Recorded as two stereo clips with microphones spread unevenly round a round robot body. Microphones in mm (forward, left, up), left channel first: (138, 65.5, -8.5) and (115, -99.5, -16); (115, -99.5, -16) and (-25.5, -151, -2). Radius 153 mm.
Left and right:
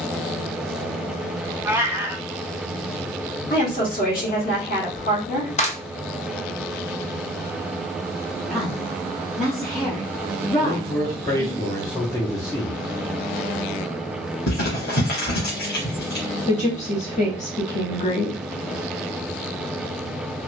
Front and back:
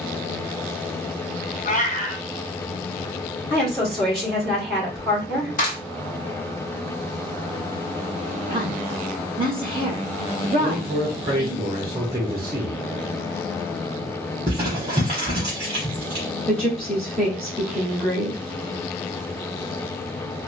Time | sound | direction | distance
1.6 | a cat meowing | 20° right | 1.0 m
3.5 | a woman speaking | 110° left | 1.6 m
5.6 | a clap | 35° left | 1.0 m
8.5 | a woman speaking | straight behind | 0.6 m
10.6 | a man speaking | 140° left | 0.6 m
14.5 | crumpling | 130° left | 0.8 m
16.5 | a woman speaking | 95° left | 0.9 m